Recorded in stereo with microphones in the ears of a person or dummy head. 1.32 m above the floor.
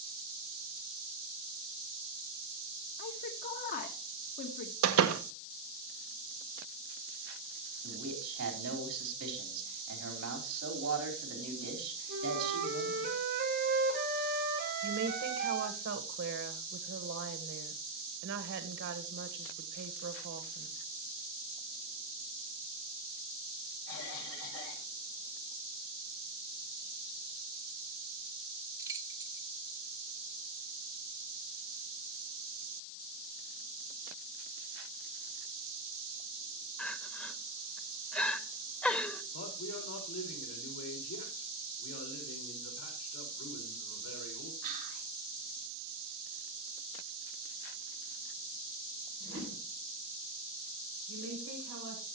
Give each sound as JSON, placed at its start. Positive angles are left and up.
{"t": 3.0, "sound": "a woman speaking", "side_deg": 50, "distance_m": 1.2}
{"t": 4.8, "sound": "a door slam", "side_deg": -85, "distance_m": 1.0}
{"t": 7.8, "sound": "a man speaking", "side_deg": -80, "distance_m": 4.0}
{"t": 12.1, "sound": "a flute", "side_deg": -50, "distance_m": 2.0}
{"t": 14.8, "sound": "a woman speaking", "side_deg": -65, "distance_m": 1.4}
{"t": 23.9, "sound": "a cough", "side_deg": 70, "distance_m": 5.5}
{"t": 28.8, "sound": "keys jangling", "side_deg": -20, "distance_m": 1.4}
{"t": 36.8, "sound": "crying", "side_deg": 5, "distance_m": 1.0}
{"t": 39.3, "sound": "a man speaking", "side_deg": 85, "distance_m": 5.0}
{"t": 44.6, "sound": "whispering", "side_deg": -40, "distance_m": 3.5}
{"t": 49.2, "sound": "a whoosh", "side_deg": -60, "distance_m": 8.5}
{"t": 51.1, "sound": "a woman speaking", "side_deg": -75, "distance_m": 7.0}